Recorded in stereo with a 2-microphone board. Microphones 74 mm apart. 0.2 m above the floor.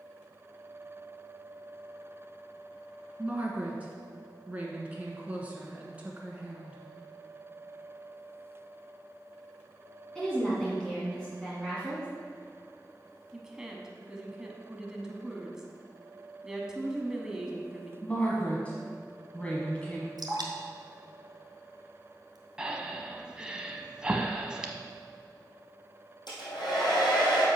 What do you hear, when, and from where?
3.2 s a woman speaking: 20° right (ahead or behind), 1.7 m
10.2 s a woman speaking: 10° left (ahead or behind), 1.7 m
13.3 s a woman speaking: 10° right (ahead or behind), 1.2 m
18.0 s a woman speaking: 20° left (ahead or behind), 1.2 m
20.2 s dripping: 70° right (ahead or behind), 1.3 m
22.6 s breathing: 10° right (ahead or behind), 0.7 m
26.3 s a hair dryer: 80° left, 3 m